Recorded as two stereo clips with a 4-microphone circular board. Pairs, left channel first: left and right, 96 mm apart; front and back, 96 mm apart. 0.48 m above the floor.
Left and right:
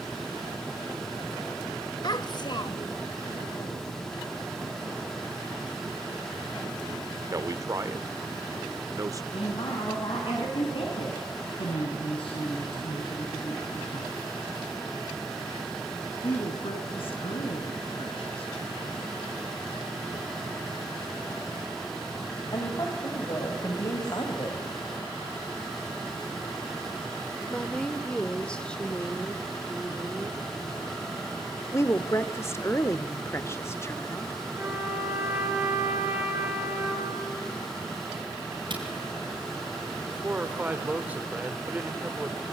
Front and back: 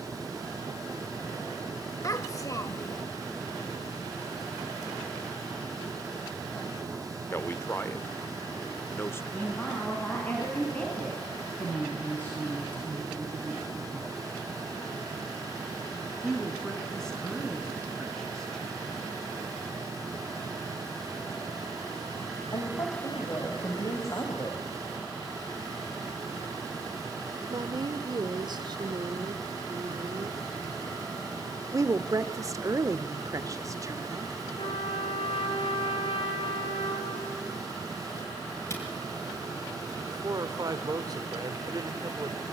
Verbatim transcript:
Upset. Shall we try it? No screen. He will break this iron. And what anywhere can be inside of it? My name is Shanae. We will breakfast early, my precious child. Four or five loaves of bread, put it in a couple of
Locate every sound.
2.0 s a child speaking: 50° left, 1.0 m
7.3 s a man speaking: 55° right, 1.2 m
9.3 s a woman speaking: 75° left, 5 m
16.2 s a woman speaking: 85° left, 4 m
22.5 s a woman speaking: 50° left, 3.5 m
27.5 s a woman speaking: 170° left, 1.4 m
31.7 s a woman speaking: 145° left, 1.2 m
34.6 s a trumpet: 15° right, 4 m
38.7 s a camera shutter: 60° right, 5.5 m
40.1 s a man speaking: 155° right, 1.9 m